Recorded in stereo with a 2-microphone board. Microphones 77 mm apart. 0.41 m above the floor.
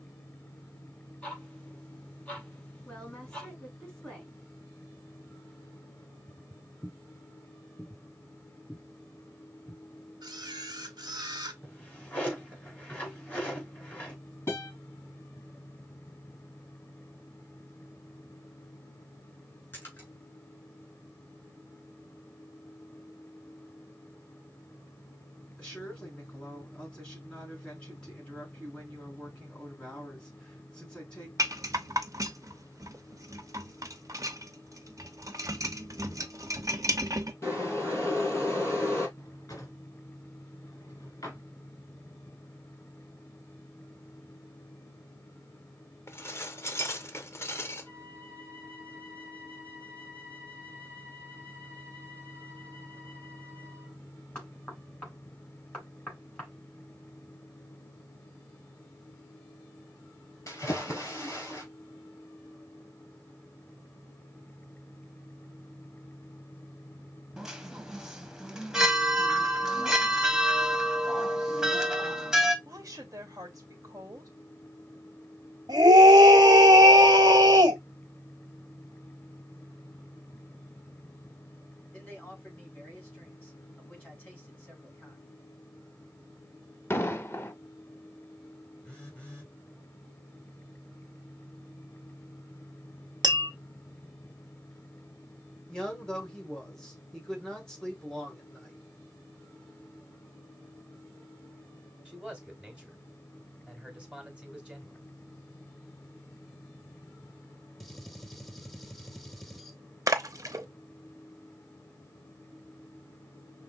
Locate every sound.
1.2 s ticking: 15° left (ahead or behind), 2.5 m
2.9 s a woman speaking: 10° left (ahead or behind), 4 m
6.3 s footsteps: centre (ahead or behind), 0.6 m; by 9.8 s 5° right (ahead or behind), 2.5 m
10.2 s a camera shutter: 60° right (ahead or behind), 1.0 m
11.6 s a drawer: 20° left (ahead or behind), 3 m
14.5 s a guitar: 30° left (ahead or behind), 3 m
19.7 s a splash: 25° left (ahead or behind), 2.5 m
25.6 s a woman speaking: 10° left (ahead or behind), 4 m
31.4 s a rattle: 40° right (ahead or behind), 0.8 m
37.4 s boiling: 35° left (ahead or behind), 3.5 m
39.2 s a drawer: 45° left (ahead or behind), 1.6 m
46.1 s dishes clattering: 30° left (ahead or behind), 0.7 m
47.9 s a flute: 20° left (ahead or behind), 2.5 m
54.4 s knocking: 15° left (ahead or behind), 4.5 m
60.5 s a splash: 40° left (ahead or behind), 2 m
67.4 s a chime: 10° right (ahead or behind), 1.0 m
72.7 s a woman speaking: 45° right (ahead or behind), 1.8 m
75.7 s a scream: 55° right (ahead or behind), 1.9 m
81.9 s a man speaking: 20° left (ahead or behind), 4 m
86.9 s an explosion: 30° left (ahead or behind), 0.7 m
88.8 s a phone buzzing: 15° left (ahead or behind), 2.5 m
93.2 s tapping: 65° right (ahead or behind), 1.1 m
95.7 s a man speaking: 10° left (ahead or behind), 1.4 m
102.0 s a man speaking: 10° right (ahead or behind), 1.3 m
107.8 s a gunshot: 5° left (ahead or behind), 0.8 m
110.1 s a splash: 40° right (ahead or behind), 0.7 m